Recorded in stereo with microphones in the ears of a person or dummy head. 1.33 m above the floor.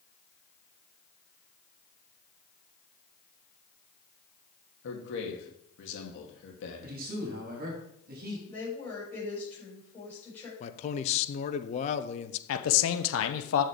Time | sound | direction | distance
4.8 | a man speaking | 65° left (ahead or behind) | 2.5 m
6.8 | a man speaking | 50° right (ahead or behind) | 3 m
8.5 | a woman speaking | 10° left (ahead or behind) | 5 m
10.6 | a man speaking | 40° left (ahead or behind) | 0.6 m
12.5 | a man speaking | 70° left (ahead or behind) | 0.8 m